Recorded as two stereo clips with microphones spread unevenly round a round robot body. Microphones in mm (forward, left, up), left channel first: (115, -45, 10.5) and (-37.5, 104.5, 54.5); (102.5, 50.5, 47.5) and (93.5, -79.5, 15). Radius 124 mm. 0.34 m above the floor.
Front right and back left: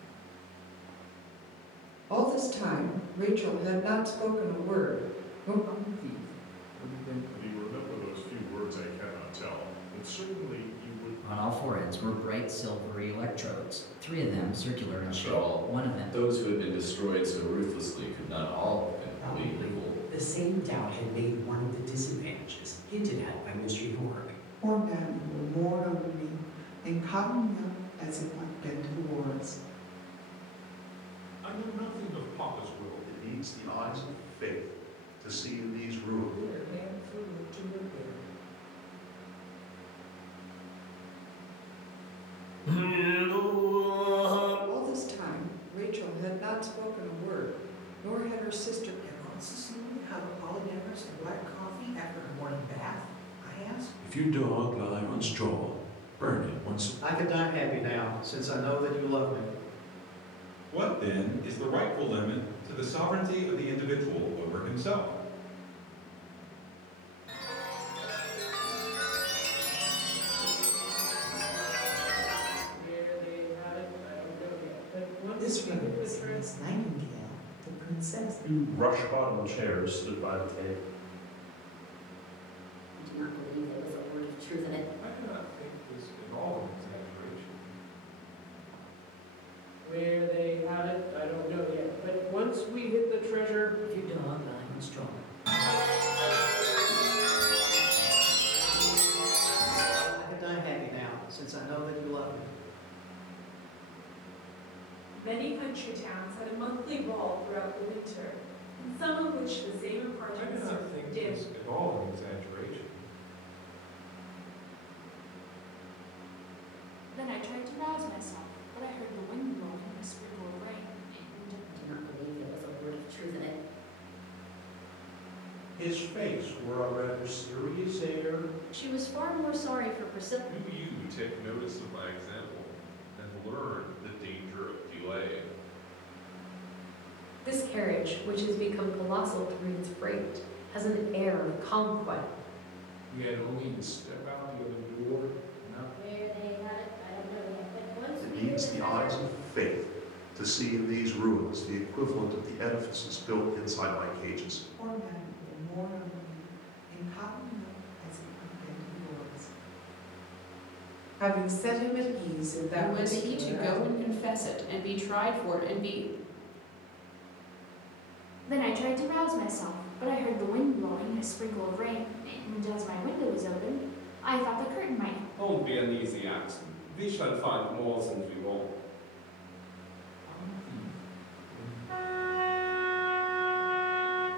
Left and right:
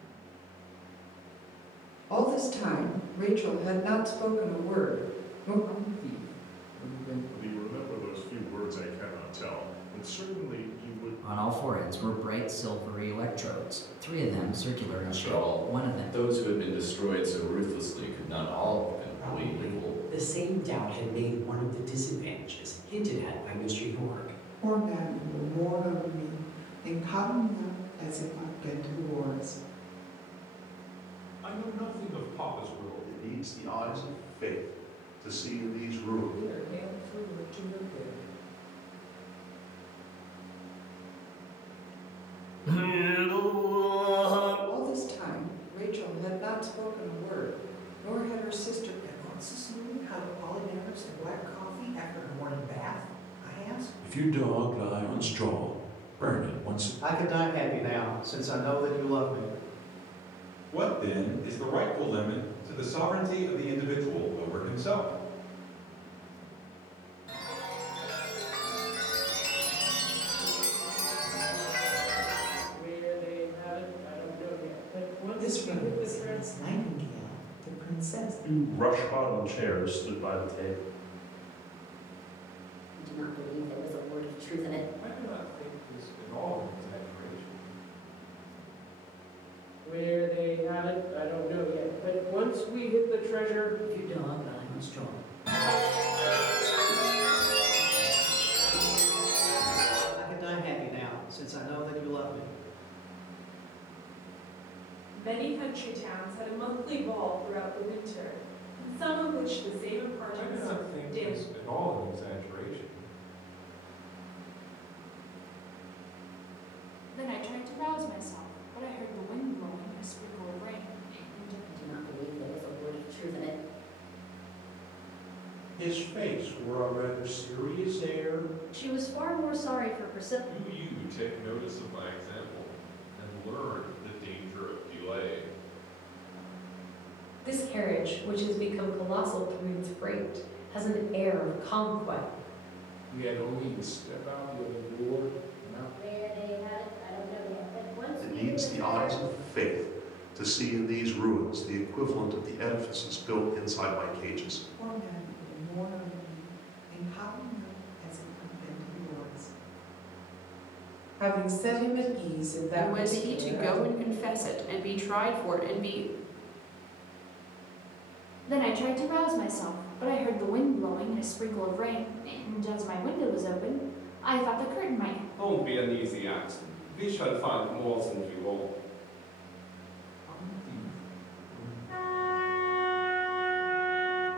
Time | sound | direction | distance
2.1 | a woman speaking | 70° left | 1.3 m
5.7 | a man speaking | 35° left | 1.3 m
7.3 | a man speaking | 35° left | 1.2 m
11.2 | a man speaking | 65° right | 1.1 m
15.0 | a man speaking | 60° left | 1.5 m
19.2 | a woman speaking | 140° right | 1.9 m
24.6 | a woman speaking | 130° right | 1.4 m
31.4 | a man speaking | 135° left | 1.5 m
33.1 | a man speaking | 130° left | 1.4 m
36.4 | a woman speaking | 60° left | 1.4 m
42.7 | singing | 20° left | 0.9 m
44.7 | a woman speaking | 95° left | 0.9 m
49.0 | a man speaking | 120° right | 1.4 m
54.0 | a man speaking | 110° right | 1.1 m
57.0 | a man speaking | 170° left | 1.6 m
60.7 | a man speaking | 150° left | 1.0 m
67.3 | a chime | 25° left | 1.3 m
72.7 | a woman speaking | 105° left | 1.9 m
75.4 | a woman speaking | 60° left | 1.6 m
78.4 | a man speaking | 90° left | 1.7 m
83.0 | a woman speaking | 160° right | 1.3 m
85.0 | a man speaking | 175° left | 1.1 m
89.8 | a woman speaking | straight behind | 1.4 m
93.8 | a man speaking | 140° left | 1.0 m
95.5 | a chime | 175° left | 1.2 m
100.1 | a man speaking | 60° left | 1.0 m
105.2 | a woman speaking | 90° right | 1.6 m
110.4 | a man speaking | 115° left | 0.8 m
117.1 | a woman speaking | 75° left | 0.8 m
121.7 | a woman speaking | 155° left | 1.1 m
125.8 | a man speaking | 105° right | 1.4 m
128.7 | a woman speaking | 150° left | 1.1 m
130.5 | a man speaking | 120° left | 1.2 m
137.4 | a woman speaking | 40° left | 1.5 m
143.1 | a man speaking | 130° left | 1.3 m
145.9 | a woman speaking | 170° right | 0.8 m
148.2 | a man speaking | 145° right | 0.9 m
154.8 | a woman speaking | 40° left | 2.0 m
161.2 | a woman speaking | 125° right | 1.6 m
162.8 | a woman speaking | 5° right | 1.1 m
168.5 | a woman speaking | 45° left | 1.2 m
175.4 | a man speaking | 80° left | 1.7 m
180.3 | a man speaking | 90° left | 1.2 m
181.9 | a trumpet | 110° left | 0.9 m